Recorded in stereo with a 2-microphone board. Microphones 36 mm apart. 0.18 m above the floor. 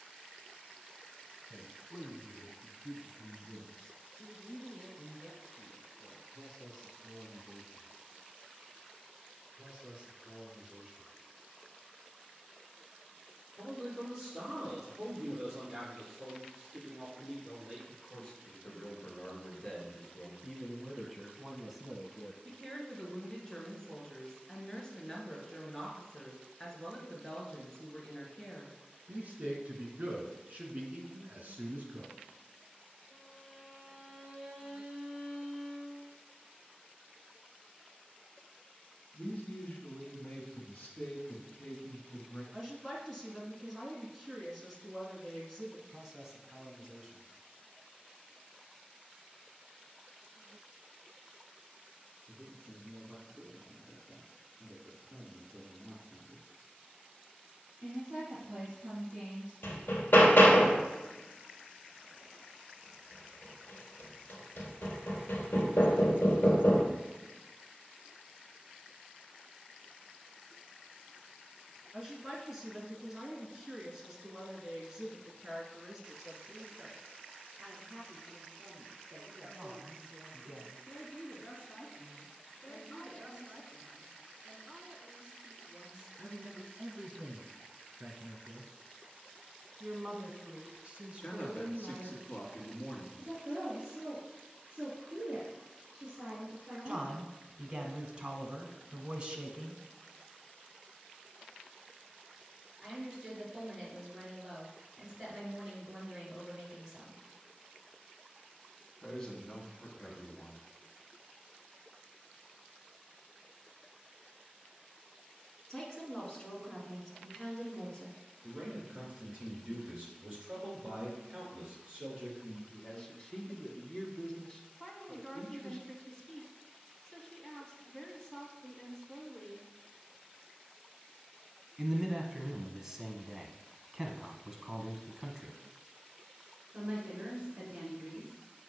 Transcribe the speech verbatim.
per twenty-years beautiful years. So even in that field, well, process of normalization. Process of normalization. Probably from the start, the whole universe undoubtedly was skipping off beneath our lake constantly to reopen around the dead as well. Even in literature, one must know that he cared for the wounded German soldiers and nursed a number of German officers, as well as the Belgians who were in her care. Beefsteak, to be good, should be eaten as soon as cooked. These usually made for the steak and occasionally for breakfast. I should like to see them because I would be curious as to whether they exhibit process of colonization. In the second place comes games. I should like to see them because I am curious as to whether they exhibit the characteristics of the effect. I'm happy to inform you that we are all enjoying them. They're doing it just like them. They're doing it just like them. And I at least keep once. I remember everything. Back in our place. Your mother, Philippe, since got up at six o'clock in the morning. That girl is so, so queer. She sighed with a frown. John, began Ruth Tolliver, her voice shaking. I understood the fulminate was running low, and spent my morning blundering over making some. That is enough for everyone. Take some lobster or crab meat and pound in mortar. The reign of Constantine Ducas was troubled by countless subjects. He has succeeded in mere business. Finally, Dorothy ventured to speak, so she asked very softly and slowly. In the mid-afternoon of this same day, Kennicott was called into the country. The lake at Ernst, said Danny Breeze.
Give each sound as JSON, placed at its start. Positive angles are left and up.
{"t": 1.5, "sound": "a man speaking", "side_deg": -5, "distance_m": 1.0}
{"t": 4.1, "sound": "a man speaking", "side_deg": -20, "distance_m": 1.8}
{"t": 6.3, "sound": "a man speaking", "side_deg": -15, "distance_m": 2.5}
{"t": 9.5, "sound": "a man speaking", "side_deg": -20, "distance_m": 2.5}
{"t": 13.6, "sound": "a man speaking", "side_deg": -25, "distance_m": 3.5}
{"t": 17.9, "sound": "a man speaking", "side_deg": 30, "distance_m": 2.0}
{"t": 20.4, "sound": "a man speaking", "side_deg": -5, "distance_m": 1.1}
{"t": 22.4, "sound": "a woman speaking", "side_deg": 15, "distance_m": 2.0}
{"t": 29.1, "sound": "a man speaking", "side_deg": -45, "distance_m": 2.5}
{"t": 33.1, "sound": "a violin", "side_deg": -45, "distance_m": 3.5}
{"t": 39.1, "sound": "a man speaking", "side_deg": 50, "distance_m": 1.9}
{"t": 42.5, "sound": "a woman speaking", "side_deg": 0, "distance_m": 2.0}
{"t": 45.9, "sound": "a man speaking", "side_deg": -10, "distance_m": 1.8}
{"t": 52.3, "sound": "a man speaking", "side_deg": -15, "distance_m": 2.5}
{"t": 57.8, "sound": "a woman speaking", "side_deg": -45, "distance_m": 3.0}
{"t": 59.6, "sound": "hammering", "side_deg": 80, "distance_m": 1.6}
{"t": 71.9, "sound": "a woman speaking", "side_deg": -10, "distance_m": 2.0}
{"t": 76.5, "sound": "a woman speaking", "side_deg": -50, "distance_m": 3.0}
{"t": 79.5, "sound": "a man speaking", "side_deg": -25, "distance_m": 1.3}
{"t": 80.9, "sound": "a woman speaking", "side_deg": 40, "distance_m": 1.9}
{"t": 82.6, "sound": "a woman speaking", "side_deg": -20, "distance_m": 1.7}
{"t": 86.2, "sound": "a man speaking", "side_deg": -45, "distance_m": 1.9}
{"t": 89.8, "sound": "a woman speaking", "side_deg": -30, "distance_m": 1.3}
{"t": 91.2, "sound": "a man speaking", "side_deg": 45, "distance_m": 1.8}
{"t": 93.2, "sound": "a woman speaking", "side_deg": -25, "distance_m": 3.0}
{"t": 96.8, "sound": "a man speaking", "side_deg": -30, "distance_m": 1.2}
{"t": 102.8, "sound": "a woman speaking", "side_deg": -15, "distance_m": 3.0}
{"t": 109.0, "sound": "a man speaking", "side_deg": 30, "distance_m": 1.7}
{"t": 115.7, "sound": "a woman speaking", "side_deg": 10, "distance_m": 2.0}
{"t": 118.4, "sound": "a man speaking", "side_deg": -25, "distance_m": 3.0}
{"t": 122.7, "sound": "a man speaking", "side_deg": 25, "distance_m": 1.1}
{"t": 124.8, "sound": "a woman speaking", "side_deg": 20, "distance_m": 1.4}
{"t": 131.8, "sound": "a man speaking", "side_deg": -15, "distance_m": 1.2}
{"t": 136.7, "sound": "a woman speaking", "side_deg": -30, "distance_m": 2.0}